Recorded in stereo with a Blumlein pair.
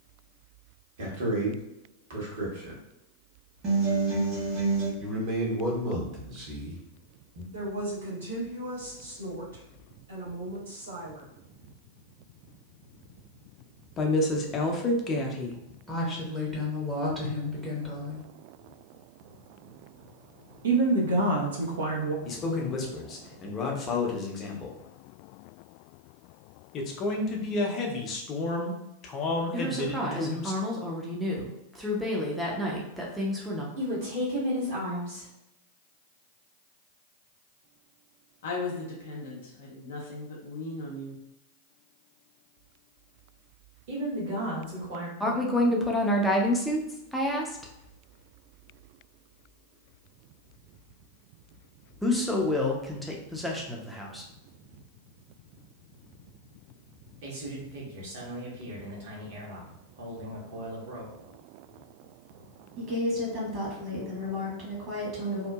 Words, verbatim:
After a prescription. You remained one month in the sea. There was a continuous snort and a moment's silence. By Missus Alfred Gatty. I should lay down the law to him, began Dolly. Even the gods inquired what... He spoke in whispers, and Rod followed his example. It's going to be a heavy storm. Tom had been... surprised. Arnold already knew, through Bailey that night, that things were not... He would take him in his arms. I was the dependent. I did nothing but lean on you. Even the gods inquired... Aren't we going to put on our diving suits? I asked. Whoso will can take possession of the house. A suited figure suddenly appeared in the tiny airlock, holding a coil of rope. He gazed at them thoughtfully, then remarked in a quiet tone of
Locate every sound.
1.0 s a man speaking: 55° right, 1.3 m
3.6 s a guitar: 30° right, 1.2 m
5.0 s a man speaking: 45° right, 1.1 m
7.5 s a woman speaking: 65° right, 1.5 m
14.0 s a woman speaking: 25° left, 0.6 m
15.9 s a woman speaking: 5° right, 0.8 m
20.6 s a woman speaking: 65° right, 0.7 m
22.2 s a man speaking: 25° left, 0.8 m
26.7 s a man speaking: 30° left, 0.7 m
29.5 s a woman speaking: 10° right, 0.7 m
33.8 s a woman speaking: 60° right, 1.4 m
38.4 s a woman speaking: 60° left, 0.6 m
43.9 s a woman speaking: 45° right, 1.2 m
45.2 s a woman speaking: straight ahead, 0.6 m
52.0 s a man speaking: straight ahead, 0.6 m
57.2 s a man speaking: 50° right, 1.2 m
62.8 s a woman speaking: 35° right, 1.3 m